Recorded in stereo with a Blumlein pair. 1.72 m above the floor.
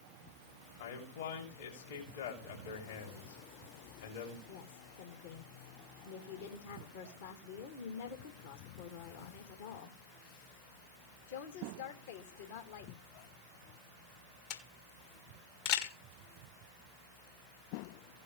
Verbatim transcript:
I am flying to escape death at their hands. And then... Yes, something. When we didn't have a first-class view, we never could cross the photo ironic at all. Jones's dark face did not lighten.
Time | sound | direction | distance
0.8 | a man speaking | 60° left | 3 m
4.5 | a woman speaking | 55° left | 2 m
11.3 | a woman speaking | 60° left | 2 m
14.5 | a camera shutter | 50° left | 1.9 m